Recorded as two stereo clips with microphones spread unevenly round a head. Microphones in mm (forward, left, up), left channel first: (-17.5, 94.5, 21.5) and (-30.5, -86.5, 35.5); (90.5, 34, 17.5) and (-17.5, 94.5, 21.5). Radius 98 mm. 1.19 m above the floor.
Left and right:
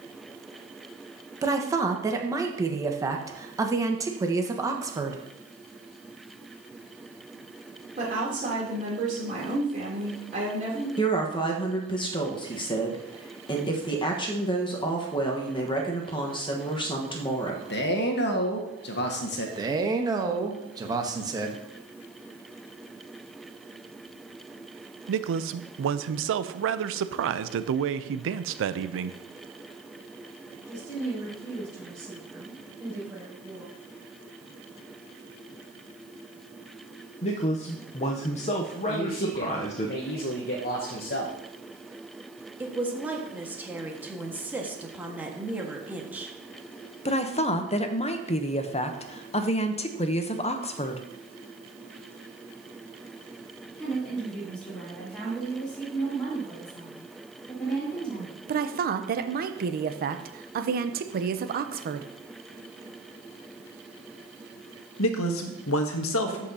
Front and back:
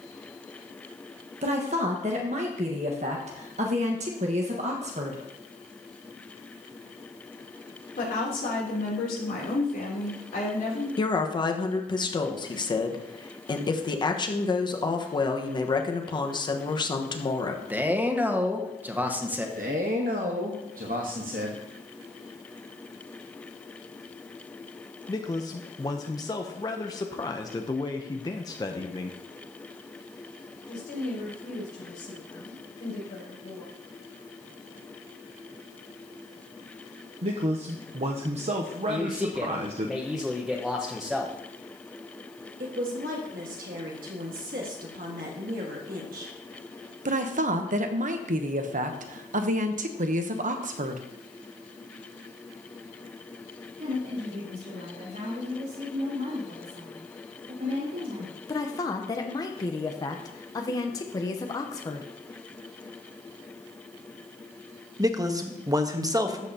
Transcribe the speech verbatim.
But I thought that it might be the effect of the antiquities of Oxford. But outside the members of my own family, I have never... Here are five hundred pistoles, he said, and if the action goes off well, you may reckon upon a similar sum tomorrow. They know, Javasan said. They know, Javasan said. Nicholas was himself rather surprised at the way he danced that evening. Justinian refused to receive them and declared war. Nicholas was himself rather surprised at... may easily get lost himself. It was like Miss Terry to insist upon that nearer inch. But I thought that it might be the effect of the antiquities of Oxford. But I thought that it might be the effect of the antiquities of Oxford. Nicholas was himself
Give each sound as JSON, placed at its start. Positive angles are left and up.
{"t": 1.4, "sound": "a woman speaking", "azimuth_deg": -170, "distance_m": 1.3}
{"t": 8.0, "sound": "a woman speaking", "azimuth_deg": -40, "distance_m": 3.0}
{"t": 11.0, "sound": "a woman speaking", "azimuth_deg": 20, "distance_m": 1.3}
{"t": 17.7, "sound": "a man speaking", "azimuth_deg": 75, "distance_m": 1.4}
{"t": 19.6, "sound": "a man speaking", "azimuth_deg": -165, "distance_m": 1.0}
{"t": 25.1, "sound": "a man speaking", "azimuth_deg": -95, "distance_m": 0.6}
{"t": 30.7, "sound": "a woman speaking", "azimuth_deg": -25, "distance_m": 5.5}
{"t": 37.2, "sound": "a man speaking", "azimuth_deg": 130, "distance_m": 0.8}
{"t": 38.9, "sound": "a man speaking", "azimuth_deg": 60, "distance_m": 1.1}
{"t": 42.6, "sound": "a woman speaking", "azimuth_deg": -175, "distance_m": 1.6}
{"t": 47.0, "sound": "a woman speaking", "azimuth_deg": 140, "distance_m": 0.9}
{"t": 53.8, "sound": "a woman speaking", "azimuth_deg": 170, "distance_m": 4.0}
{"t": 58.5, "sound": "a woman speaking", "azimuth_deg": -80, "distance_m": 0.7}
{"t": 65.0, "sound": "a man speaking", "azimuth_deg": 90, "distance_m": 1.1}